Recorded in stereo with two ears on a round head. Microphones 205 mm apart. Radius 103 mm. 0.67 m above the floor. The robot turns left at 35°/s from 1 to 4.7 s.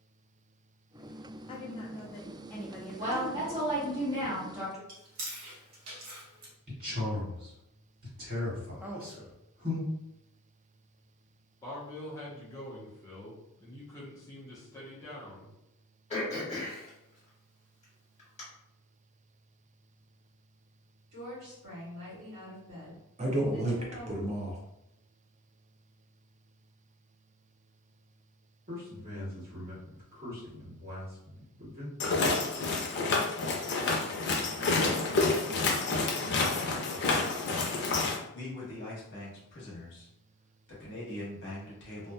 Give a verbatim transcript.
I did not know that anybody in Well, that's all I can do now, Doctor It charms, it terrifies. How so? Whom? Barville had you going, Phil, and you couldn't seem to steady down. George sprang lightly out of bed. I don't like to put him off. First advances were met with cursing and blasphemy, but Vincent... Meet with the Ice Bank's prisoners. The Canadian banged a table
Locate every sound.
1.5 s a woman speaking: 20° left (ahead or behind), 0.6 m; by 4.0 s 15° right (ahead or behind), 0.6 m
3.0 s a woman speaking: 120° right, 0.8 m; by 4.8 s straight behind, 0.8 m
4.9 s chewing: 85° right, 0.8 m
6.7 s a man speaking: 40° right (ahead or behind), 1.8 m
8.8 s a man speaking: 10° right (ahead or behind), 0.6 m
11.6 s a man speaking: 15° left (ahead or behind), 0.8 m
16.1 s throat clearing: 30° left (ahead or behind), 1.5 m
21.1 s a woman speaking: 60° right (ahead or behind), 1.3 m
23.2 s a man speaking: 30° right (ahead or behind), 0.5 m
28.7 s a man speaking: 40° right (ahead or behind), 1.4 m
32.0 s a rattle: 50° left (ahead or behind), 0.5 m
38.3 s a man speaking: 50° left (ahead or behind), 1.1 m